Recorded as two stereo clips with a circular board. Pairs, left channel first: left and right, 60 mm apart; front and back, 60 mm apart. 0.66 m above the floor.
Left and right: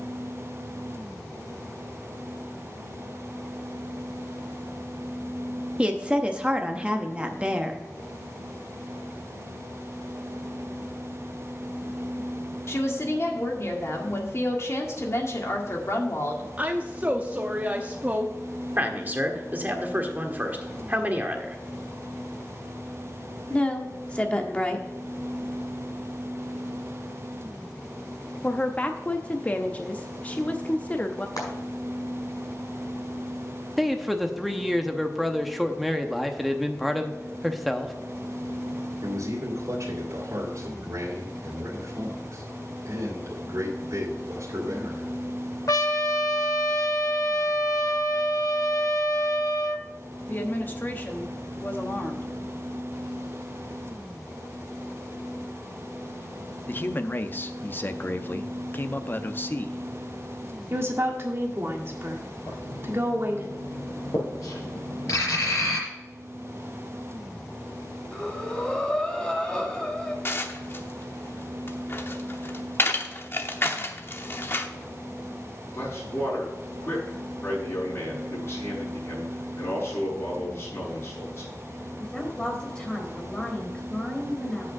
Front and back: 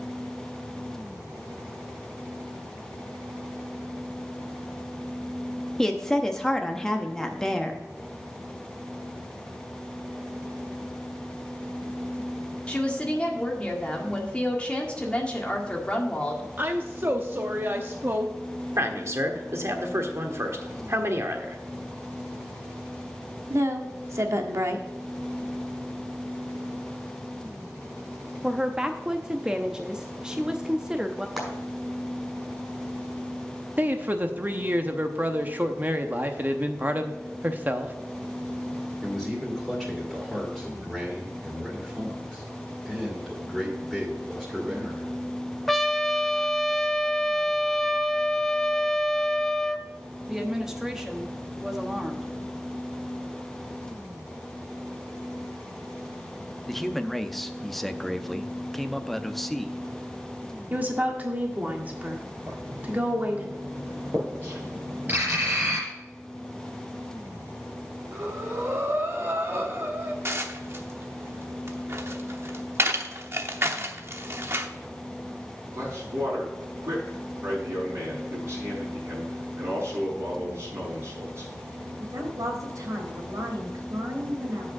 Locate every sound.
5.8 s a woman speaking: 65° right, 0.7 m
12.7 s a woman speaking: 65° left, 1.7 m
16.6 s a woman speaking: 145° right, 0.7 m
18.8 s a man speaking: 145° right, 1.3 m
23.5 s a woman speaking: 155° left, 1.2 m
28.4 s a woman speaking: 115° left, 0.5 m
31.4 s frying: 90° left, 4.5 m
33.8 s a man speaking: straight behind, 0.8 m
39.0 s a man speaking: 90° right, 2 m
45.7 s a trumpet: 85° left, 0.7 m
50.3 s a woman speaking: 100° left, 1.1 m
56.7 s a man speaking: 80° left, 0.5 m
60.7 s a woman speaking: 125° right, 1.6 m
62.5 s writing: 120° left, 4.5 m
68.1 s breathing: 160° left, 1.4 m
70.2 s dishes clattering: 135° left, 0.8 m
75.7 s a man speaking: 130° left, 5.5 m
82.0 s a woman speaking: 165° left, 2.5 m